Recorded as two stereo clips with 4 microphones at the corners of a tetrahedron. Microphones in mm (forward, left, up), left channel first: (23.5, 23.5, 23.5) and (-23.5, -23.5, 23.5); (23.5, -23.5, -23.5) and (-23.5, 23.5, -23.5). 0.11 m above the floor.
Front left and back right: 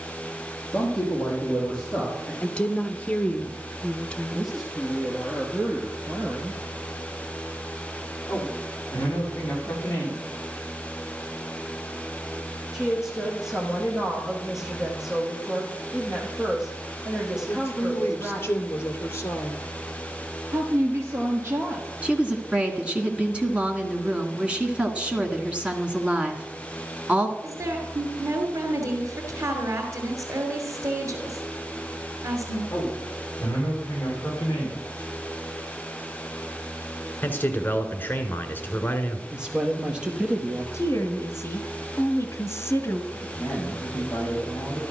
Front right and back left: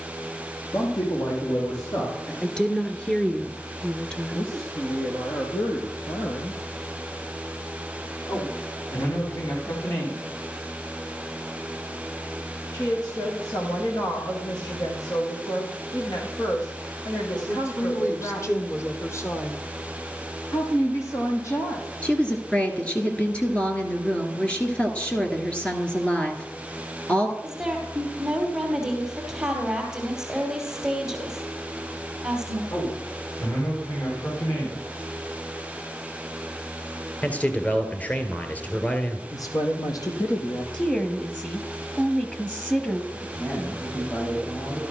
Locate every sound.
0.7 s a man speaking: 35° right, 5 m; by 2.3 s 30° right, 6 m
2.4 s a woman speaking: 15° left, 1.1 m
4.3 s a man speaking: 50° right, 2 m
8.3 s a man speaking: 20° right, 9 m
12.7 s a woman speaking: 50° right, 6 m
17.5 s a woman speaking: 5° right, 3 m
20.5 s a woman speaking: 85° right, 4.5 m
22.0 s a woman speaking: 90° right, 1.6 m
27.4 s a woman speaking: 145° right, 2.5 m
32.7 s a man speaking: 15° right, 8 m
37.2 s a man speaking: 5° left, 1.6 m
39.3 s a woman speaking: 60° right, 3 m
40.7 s a woman speaking: 25° left, 1.9 m
43.1 s a man speaking: straight ahead, 10 m